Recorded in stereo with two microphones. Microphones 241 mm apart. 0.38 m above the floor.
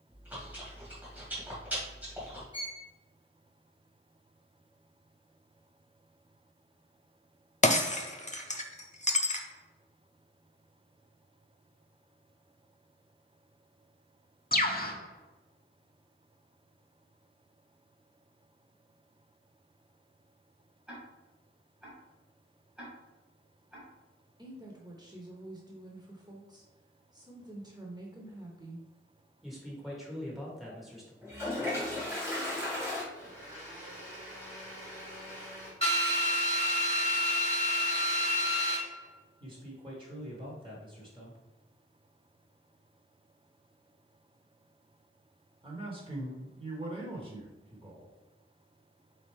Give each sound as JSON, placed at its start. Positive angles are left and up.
{"t": 0.1, "sound": "chewing", "side_deg": -5, "distance_m": 2.0}
{"t": 2.5, "sound": "a violin", "side_deg": 20, "distance_m": 1.8}
{"t": 7.6, "sound": "breaking glass", "side_deg": 30, "distance_m": 0.5}
{"t": 14.5, "sound": "a bird", "side_deg": 40, "distance_m": 0.5}
{"t": 20.9, "sound": "ticking", "side_deg": -5, "distance_m": 2.0}
{"t": 24.4, "sound": "a woman speaking", "side_deg": -15, "distance_m": 0.8}
{"t": 29.4, "sound": "a man speaking", "side_deg": 0, "distance_m": 1.3}
{"t": 31.2, "sound": "a toilet flushing", "side_deg": -10, "distance_m": 1.8}
{"t": 33.1, "sound": "a blender", "side_deg": 10, "distance_m": 2.5}
{"t": 35.8, "sound": "a drill", "side_deg": 25, "distance_m": 2.0}
{"t": 39.4, "sound": "a man speaking", "side_deg": -20, "distance_m": 1.0}
{"t": 45.6, "sound": "a man speaking", "side_deg": -20, "distance_m": 1.0}